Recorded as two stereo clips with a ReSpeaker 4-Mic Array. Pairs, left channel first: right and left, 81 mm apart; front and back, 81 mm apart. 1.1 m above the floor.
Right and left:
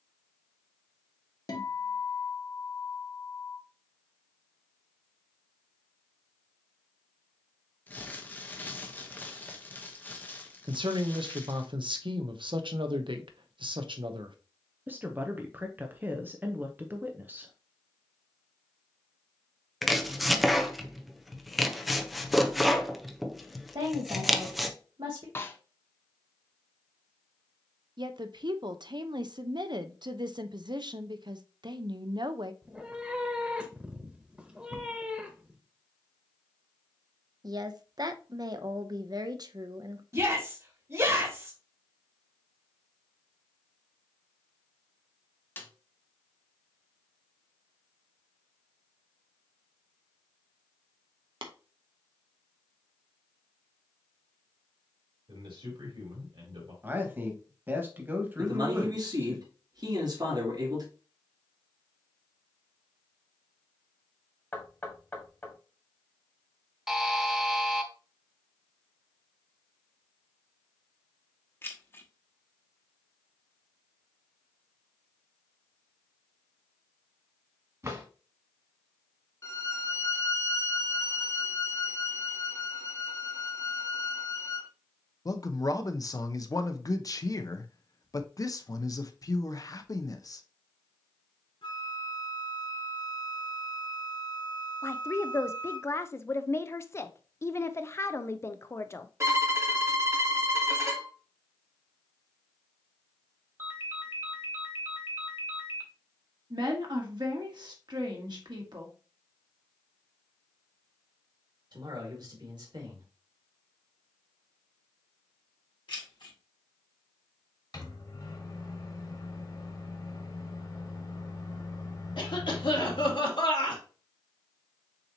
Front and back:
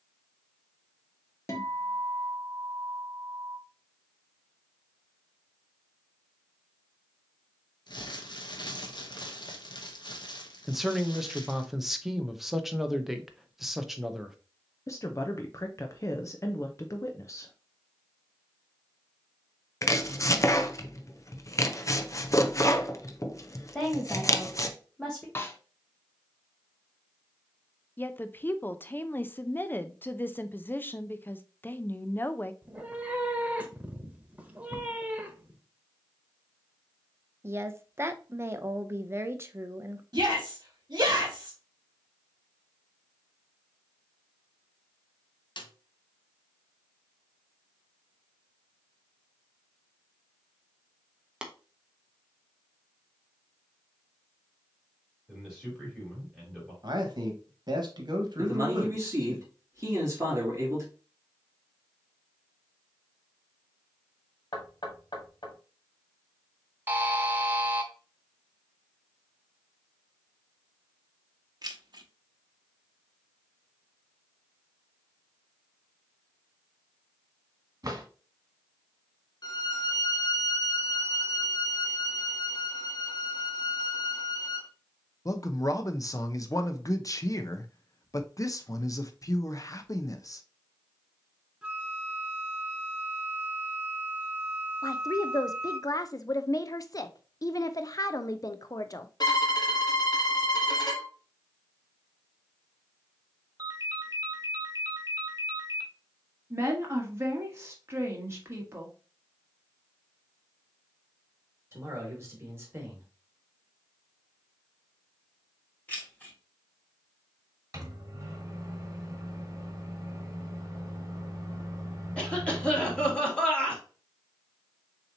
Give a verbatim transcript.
Concerning Mister Boffin's scheme of such another date, to such another. Mister Butterby pricked up his and looked at the witness. Things, I hope, must be... Yet the people tamely submitted to this imposition because they knew no way... Yes, that may all be very true and... Yes! Yes! In the superhuman and above. I think it has to go through the, the money roof. He received, he and his father were able to... Welcome Robin's song is one of good cheer, but this one is of pure happiness. Why, three of those big glasses would have made her sick, even if it had only been cordial. Men are very strange people. Tomorrow he was to be in Spain.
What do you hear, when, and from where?
1.5 s a guitar: 55° right, 1.1 m
7.9 s crumpling: 20° right, 0.9 m
10.7 s a man speaking: 90° left, 0.7 m
14.9 s a woman speaking: 30° left, 0.6 m
19.8 s chopping: straight ahead, 0.6 m
23.8 s a woman speaking: 80° left, 1.3 m
25.4 s a snare drum: 45° right, 0.7 m
28.0 s a woman speaking: 65° left, 0.5 m
32.6 s a cat meowing: 145° left, 0.8 m
37.4 s a woman speaking: 120° left, 0.6 m
40.1 s a shout: 135° left, 1.8 m
45.6 s a snare drum: 25° right, 0.8 m
51.4 s tapping: 100° left, 0.9 m
55.3 s a man speaking: 95° left, 3.5 m
56.8 s a man speaking: 155° left, 1.4 m
58.4 s a man speaking: 125° left, 3 m
64.5 s knocking: 25° right, 1.7 m
66.9 s a buzzer: 165° left, 0.8 m
71.6 s keys jangling: 150° right, 0.8 m
77.8 s a drawer: 140° left, 2.0 m
79.4 s a violin: 35° right, 0.7 m
85.2 s a man speaking: 45° right, 0.7 m
91.6 s a flute: 105° right, 2.5 m
94.8 s a woman speaking: 35° right, 0.5 m
99.2 s a violin: 35° left, 1.0 m
103.6 s a ringtone: 145° left, 1.0 m
106.5 s a woman speaking: 120° left, 1.4 m
111.7 s a man speaking: 120° left, 2 m
115.9 s keys jangling: 70° right, 2 m
117.7 s a microwave: 130° right, 1.2 m
122.2 s a cough: 75° right, 2.5 m